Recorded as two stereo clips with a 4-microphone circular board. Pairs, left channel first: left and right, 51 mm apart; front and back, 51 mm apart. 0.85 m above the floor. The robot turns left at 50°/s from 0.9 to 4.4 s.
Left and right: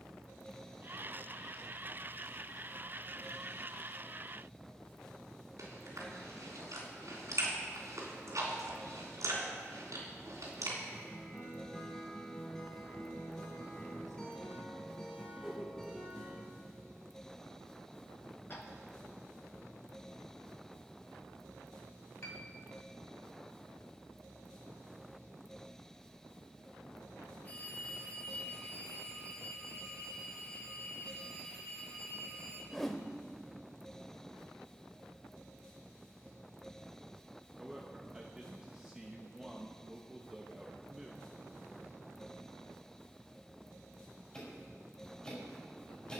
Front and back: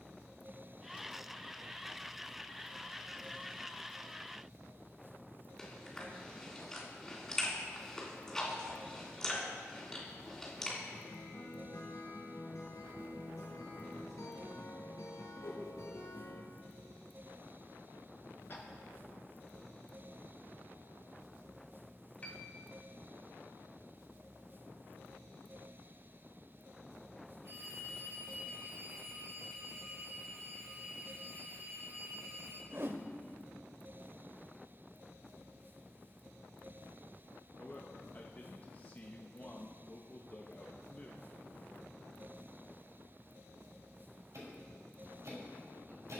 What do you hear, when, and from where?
5.6 s chewing: 85° right, 3 m
10.9 s a guitar: 15° left, 5 m
15.4 s a whoosh: 5° right, 4 m
18.5 s tapping: 45° left, 5 m
22.2 s a piano: 60° left, 1.7 m
27.4 s a phone ringing: 150° left, 4 m
32.7 s a whoosh: 175° left, 0.8 m
37.6 s a man speaking: 15° right, 1.2 m
44.3 s ticking: 165° left, 5.5 m